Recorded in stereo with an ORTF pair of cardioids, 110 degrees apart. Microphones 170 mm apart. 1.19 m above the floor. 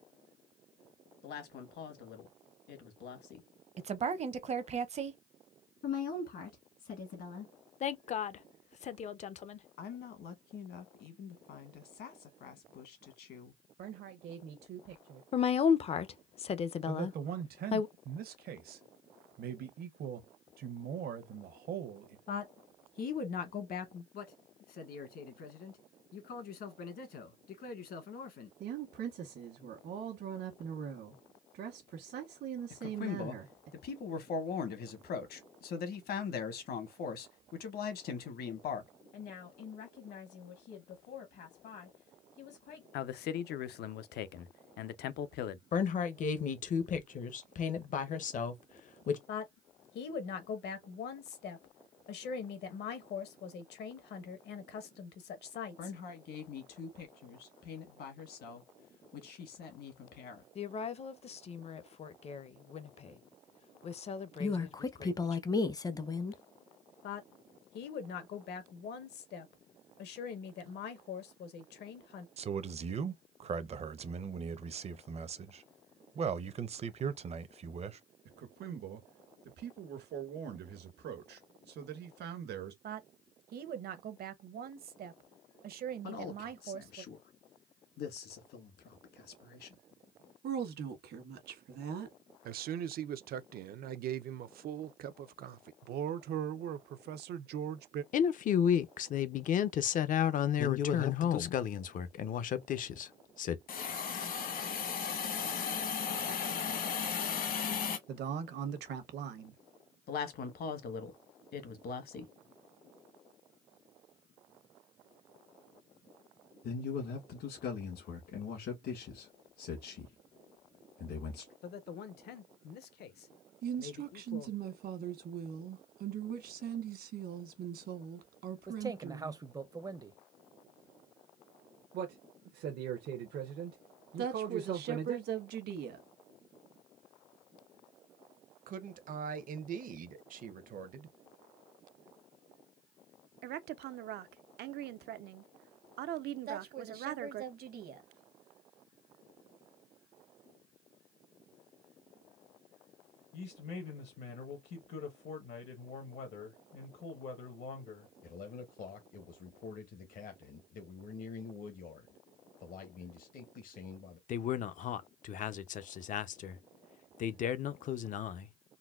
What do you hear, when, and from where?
1.2 s a woman speaking: 70° left, 1.4 m
3.8 s a woman speaking: 40° right, 0.7 m
5.8 s a woman speaking: 60° left, 1.4 m
7.8 s a woman speaking: 40° left, 0.5 m
9.8 s a woman speaking: 65° left, 1.4 m
13.8 s a woman speaking: 65° right, 0.9 m
15.3 s a woman speaking: 35° left, 0.5 m
16.9 s a man speaking: 60° right, 0.9 m
22.3 s a woman speaking: 55° left, 1.2 m
24.1 s a man speaking: 60° left, 1.4 m
28.6 s a woman speaking: 65° right, 1.2 m
32.7 s a man speaking: 65° left, 1.2 m
39.1 s a woman speaking: 70° left, 1.4 m
42.9 s a man speaking: 65° left, 0.6 m
45.7 s a woman speaking: 45° left, 0.7 m
49.3 s a woman speaking: 70° left, 1.2 m
55.8 s a woman speaking: 65° left, 1.4 m
60.5 s a woman speaking: 35° left, 0.6 m
64.4 s a woman speaking: 20° left, 0.7 m
67.0 s a woman speaking: 70° left, 1.1 m
72.4 s a man speaking: 35° right, 0.6 m
78.2 s a man speaking: 70° right, 1.5 m
82.8 s a woman speaking: 55° right, 0.8 m
86.0 s a man speaking: 65° left, 1.5 m
90.4 s a woman speaking: 65° right, 1.2 m
92.5 s a man speaking: 55° right, 0.5 m
95.8 s a man speaking: 65° right, 0.6 m
98.1 s a woman speaking: 45° left, 0.5 m
100.6 s a man speaking: 50° left, 0.6 m
103.7 s a hiss: 55° left, 1.0 m
108.1 s a man speaking: 70° right, 1.0 m
110.1 s a woman speaking: 60° left, 1.2 m
116.6 s a man speaking: 65° left, 1.5 m
121.6 s a man speaking: 65° left, 0.9 m
123.6 s a woman speaking: 60° right, 1.2 m
128.7 s a man speaking: 20° right, 0.6 m
131.9 s a man speaking: 65° right, 0.7 m
134.2 s a woman speaking: 60° right, 1.1 m
138.7 s a man speaking: 50° right, 0.7 m
143.4 s a woman speaking: 65° right, 0.6 m
146.5 s a woman speaking: 55° right, 0.9 m
153.3 s a man speaking: 65° left, 1.1 m
158.2 s a man speaking: 55° left, 0.9 m
164.3 s a man speaking: 50° left, 0.5 m